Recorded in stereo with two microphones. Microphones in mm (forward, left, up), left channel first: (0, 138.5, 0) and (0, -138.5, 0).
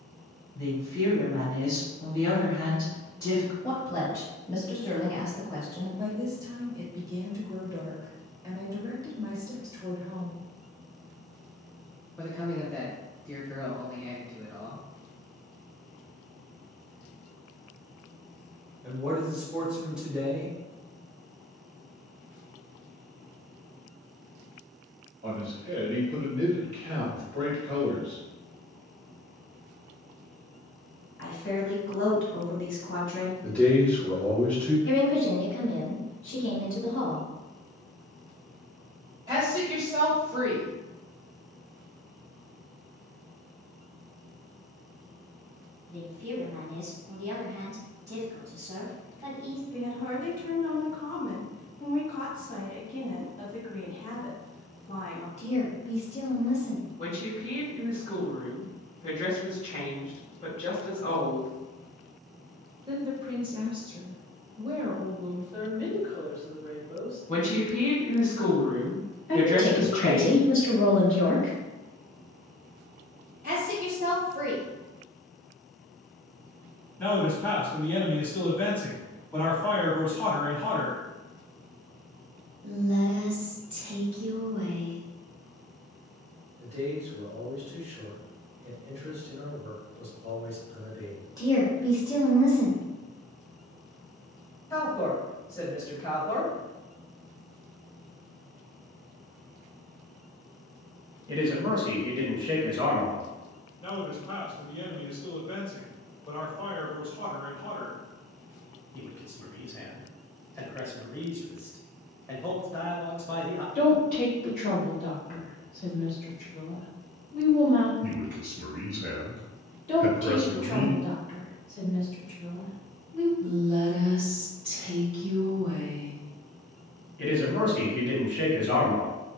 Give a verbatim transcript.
The inferior man is, on the other hand, diff... What pledge? Mister Sterling asked the question. By this time it began to grow dark, and I directed my steps toward home. But the coming of that dear girl only added to it all. And what is the sportsman today? On his head he put a knitted cap of bright colors. I fairly gloat over these quadra... The days were always too... Hearing Virginia come in, she came into the hall. Test it yourself free. The inferior man is, on the other hand, difficult to serve, but easy. We had hardly turned on the common when we caught sight again of the green habit flying off. Dear, be still and listen. When she appeared in the schoolroom, her dress was changed, but just as old. Then the prince asked her, where, old woman? There are many colors of the rainbows. When she appeared in the schoolroom, her dress was changed. Pretty, Mister Roland York. Test it yourself free. Now it is past, and the enemy is still advancing, but our fire grows hotter and hotter. Let us take you away. The days were always too short, and interest in our work was always unabated. Dear, be still and listen. Calthorpe, said Mister Calthorpe. It is a mercy he didn't shake his arm off. Now it is past, and the enemy is still advancing, but our fire grows hotter and hotter. He would kiss Marie's hand, and press Marie's wrist, and hold dialogues by the eye. Don't take the trouble, Doctor, said Mister Travilla. We will not... He would kiss Marie's hand. Don't take the trouble, Doctor, said Mister Travilla. We... Let us take you away. It is a mercy he didn't shake his arm off.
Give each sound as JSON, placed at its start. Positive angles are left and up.
{"t": 0.6, "sound": "a woman speaking", "side_deg": 15, "distance_m": 1.7}
{"t": 3.6, "sound": "a woman speaking", "side_deg": 10, "distance_m": 1.3}
{"t": 6.0, "sound": "a woman speaking", "side_deg": -10, "distance_m": 0.9}
{"t": 12.2, "sound": "a man speaking", "side_deg": 5, "distance_m": 0.9}
{"t": 18.8, "sound": "a man speaking", "side_deg": -5, "distance_m": 1.2}
{"t": 25.2, "sound": "a man speaking", "side_deg": -30, "distance_m": 1.3}
{"t": 31.2, "sound": "a woman speaking", "side_deg": 45, "distance_m": 1.3}
{"t": 33.4, "sound": "a man speaking", "side_deg": 5, "distance_m": 1.2}
{"t": 34.9, "sound": "a woman speaking", "side_deg": 50, "distance_m": 1.2}
{"t": 39.3, "sound": "a woman speaking", "side_deg": -15, "distance_m": 1.6}
{"t": 45.9, "sound": "a woman speaking", "side_deg": -10, "distance_m": 1.9}
{"t": 49.7, "sound": "a woman speaking", "side_deg": 30, "distance_m": 1.5}
{"t": 55.4, "sound": "a woman speaking", "side_deg": 25, "distance_m": 0.9}
{"t": 57.0, "sound": "a woman speaking", "side_deg": 25, "distance_m": 1.4}
{"t": 62.9, "sound": "a woman speaking", "side_deg": -20, "distance_m": 0.8}
{"t": 65.5, "sound": "a woman speaking", "side_deg": -10, "distance_m": 1.7}
{"t": 67.3, "sound": "a woman speaking", "side_deg": 25, "distance_m": 1.0}
{"t": 69.3, "sound": "a woman speaking", "side_deg": 45, "distance_m": 1.2}
{"t": 73.4, "sound": "a woman speaking", "side_deg": -35, "distance_m": 1.4}
{"t": 77.0, "sound": "a man speaking", "side_deg": 5, "distance_m": 1.6}
{"t": 82.6, "sound": "a woman speaking", "side_deg": -30, "distance_m": 1.5}
{"t": 86.6, "sound": "a man speaking", "side_deg": -35, "distance_m": 1.0}
{"t": 91.4, "sound": "a woman speaking", "side_deg": 10, "distance_m": 0.9}
{"t": 94.7, "sound": "a woman speaking", "side_deg": 10, "distance_m": 1.4}
{"t": 101.3, "sound": "a man speaking", "side_deg": -15, "distance_m": 1.0}
{"t": 103.8, "sound": "a man speaking", "side_deg": 20, "distance_m": 0.9}
{"t": 108.9, "sound": "a man speaking", "side_deg": 10, "distance_m": 1.0}
{"t": 113.8, "sound": "a woman speaking", "side_deg": 30, "distance_m": 1.3}
{"t": 118.0, "sound": "a man speaking", "side_deg": -40, "distance_m": 1.5}
{"t": 119.9, "sound": "a woman speaking", "side_deg": 25, "distance_m": 1.3}
{"t": 123.4, "sound": "a woman speaking", "side_deg": -20, "distance_m": 1.9}
{"t": 127.2, "sound": "a man speaking", "side_deg": 40, "distance_m": 1.6}